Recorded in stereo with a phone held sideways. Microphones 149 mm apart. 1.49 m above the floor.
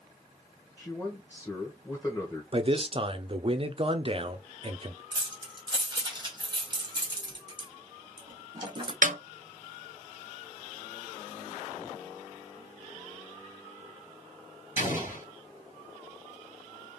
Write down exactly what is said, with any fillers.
She went, sir, with another. By this time, the wind had gone down, and con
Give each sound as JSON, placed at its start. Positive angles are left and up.
{"t": 0.8, "sound": "a man speaking", "side_deg": 15, "distance_m": 1.1}
{"t": 2.5, "sound": "a man speaking", "side_deg": -40, "distance_m": 0.5}
{"t": 5.1, "sound": "keys jangling", "side_deg": -30, "distance_m": 0.9}
{"t": 9.0, "sound": "a snare drum", "side_deg": -60, "distance_m": 0.9}
{"t": 14.8, "sound": "an explosion", "side_deg": 60, "distance_m": 2.0}